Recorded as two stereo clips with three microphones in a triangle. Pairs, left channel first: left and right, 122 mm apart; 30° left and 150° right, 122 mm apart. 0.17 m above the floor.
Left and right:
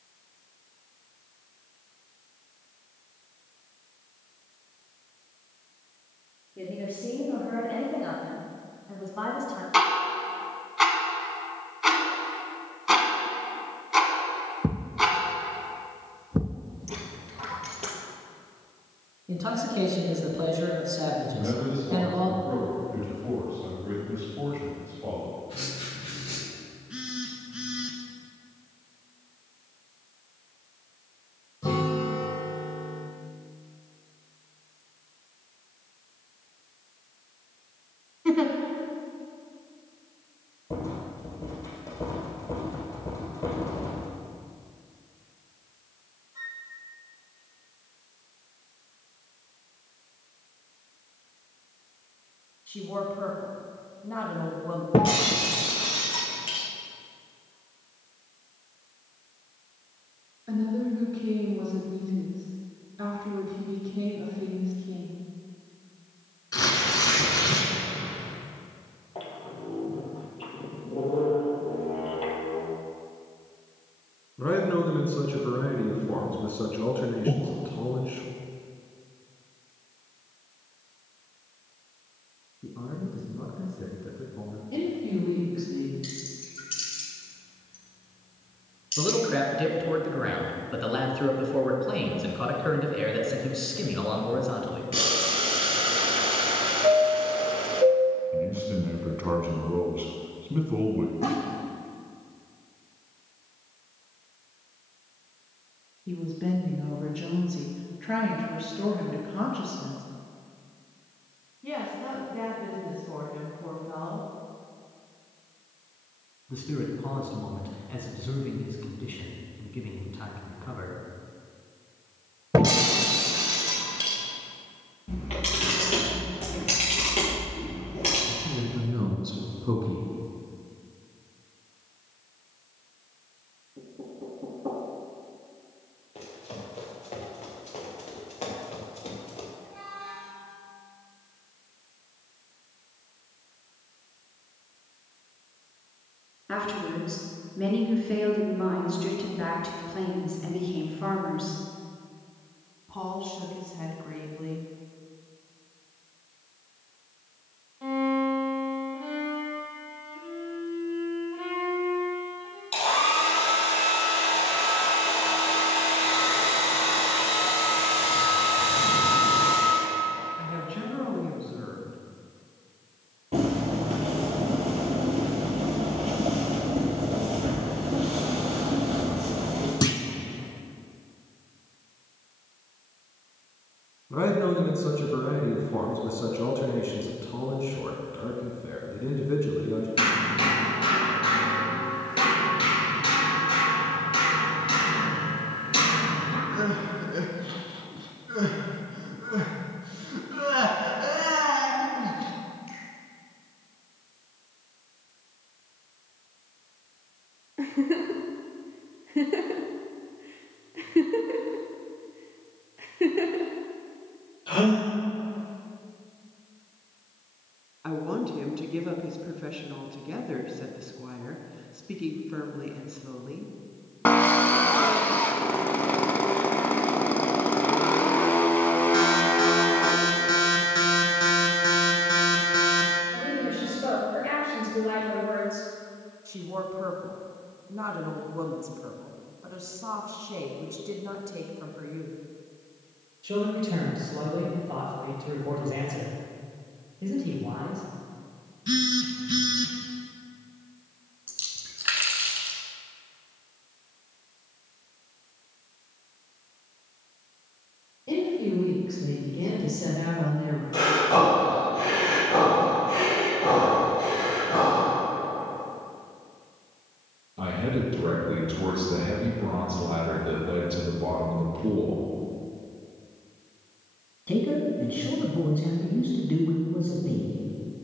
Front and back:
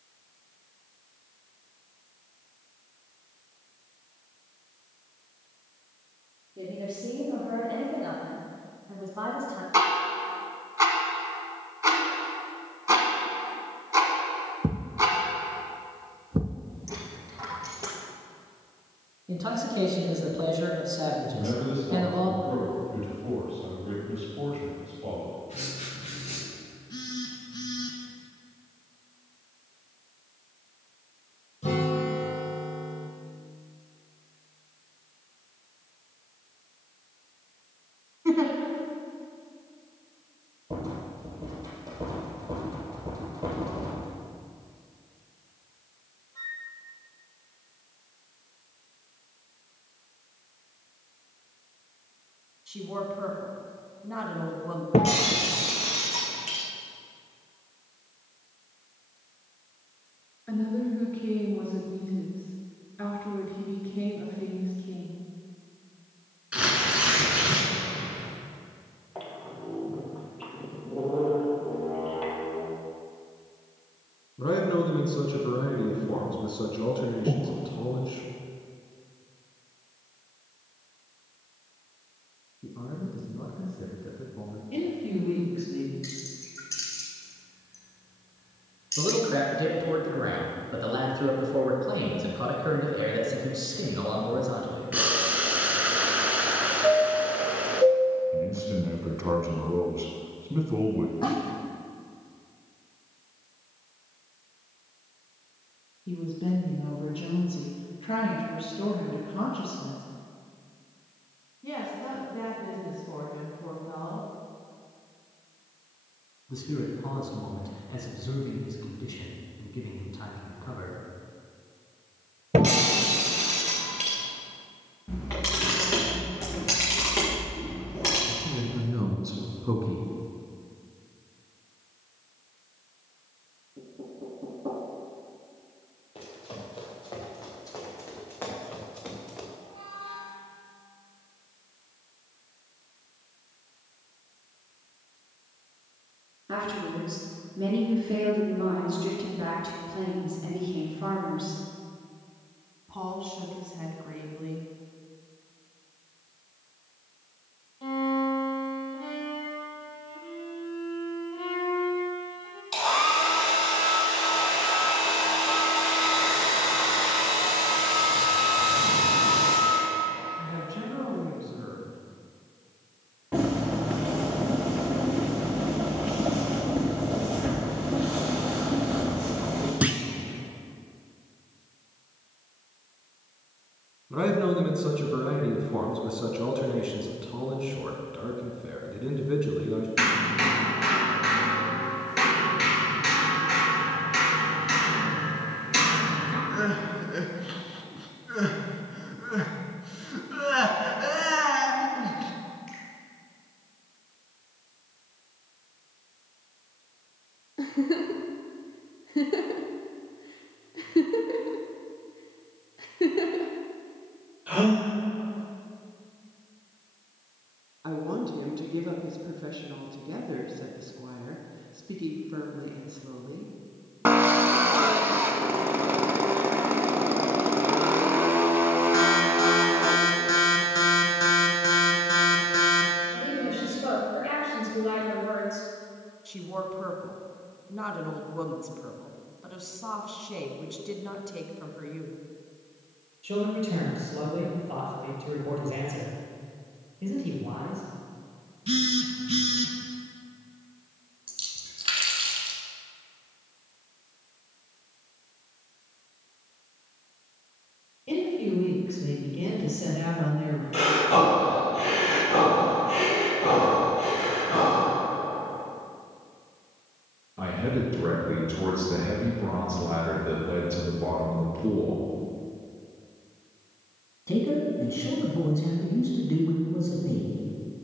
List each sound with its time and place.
6.6 s a woman speaking: 165° left, 2.5 m; by 9.6 s 165° right, 1.2 m
9.7 s ticking: 175° right, 1.6 m
14.6 s a thud: 140° right, 0.5 m
16.9 s a dropped coin: 90° right, 2 m
19.3 s a man speaking: 125° right, 1.5 m
21.3 s a man speaking: 155° right, 3.5 m
25.5 s writing: 50° left, 3.5 m
26.9 s a phone buzzing: 10° right, 1.2 m
31.6 s a guitar: 30° left, 3.5 m
38.2 s a giggle: 160° right, 1.3 m
40.7 s a rattle: 150° left, 2.5 m
46.4 s a flute: 30° right, 1.5 m
52.7 s a woman speaking: 130° left, 1.6 m
54.9 s breaking glass: 50° left, 1.4 m
60.5 s a woman speaking: 45° right, 2.5 m
66.5 s tearing paper: 135° left, 1.6 m
69.2 s a squeak: 110° left, 1.8 m
74.4 s a man speaking: 20° left, 1.5 m
77.3 s breathing: 135° left, 1.6 m
82.6 s a man speaking: 50° left, 1.4 m
84.7 s a woman speaking: 40° left, 3.5 m
86.0 s keys jangling: 85° left, 1.5 m
89.0 s a man speaking: 175° left, 1.8 m
94.9 s boiling: 75° right, 0.8 m
96.8 s a chime: 75° right, 2 m
98.3 s a man speaking: 140° right, 1.3 m
101.2 s a splash: 75° left, 3 m
106.1 s a woman speaking: 10° left, 2 m
111.6 s a woman speaking: 30° left, 1.5 m
116.5 s a man speaking: 30° left, 1.7 m
122.5 s breaking glass: 150° right, 3.5 m
125.1 s a camera shutter: 90° left, 3.5 m
128.3 s a man speaking: 110° right, 1.4 m
133.8 s knocking: 125° right, 1.9 m
136.2 s running footsteps: 65° left, 3 m; by 139.4 s 120° left, 3 m
139.6 s a squeak: straight behind, 1.3 m
146.5 s a woman speaking: 170° left, 2.5 m
152.9 s a woman speaking: 150° left, 1.5 m
157.8 s a violin: 15° right, 1.8 m
162.7 s a hair dryer: 115° left, 3.5 m
170.4 s a man speaking: 165° left, 2 m
173.3 s boiling: 75° right, 3 m
179.8 s a clunk: 135° left, 0.6 m
184.1 s a man speaking: 135° left, 1.6 m
190.0 s hammering: 120° left, 2.5 m
196.5 s crying: 65° right, 1.2 m
202.7 s a finger snap: 110° left, 3.5 m
207.6 s a giggle: 20° right, 0.8 m
214.5 s a gasp: 130° left, 2.5 m
217.8 s a woman speaking: 170° right, 1.3 m
224.1 s a drill: 150° left, 0.5 m
228.9 s an alarm: 65° left, 1.4 m
233.1 s a woman speaking: 25° left, 3 m
236.2 s a woman speaking: 60° right, 1.1 m
243.2 s a man speaking: 140° right, 3 m
248.7 s a phone buzzing: 135° right, 0.7 m
251.3 s a splash: 160° right, 1.2 m
258.1 s a woman speaking: 35° left, 3.5 m
260.7 s breathing: 40° left, 4 m
267.4 s a man speaking: 85° right, 2.5 m
274.3 s a man speaking: 35° left, 1.8 m